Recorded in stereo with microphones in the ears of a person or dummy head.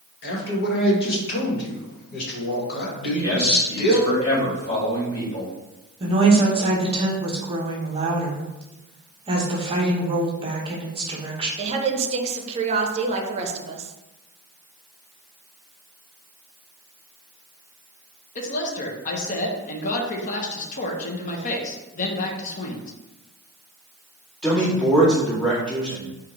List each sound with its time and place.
0.2 s a man speaking: 50° left (ahead or behind), 1.6 m
3.2 s a man speaking: 25° left (ahead or behind), 2.0 m
6.0 s a woman speaking: 20° right (ahead or behind), 1.0 m
11.6 s a woman speaking: 35° right (ahead or behind), 0.7 m
18.4 s a man speaking: 35° left (ahead or behind), 1.0 m
24.4 s a man speaking: 5° left (ahead or behind), 1.9 m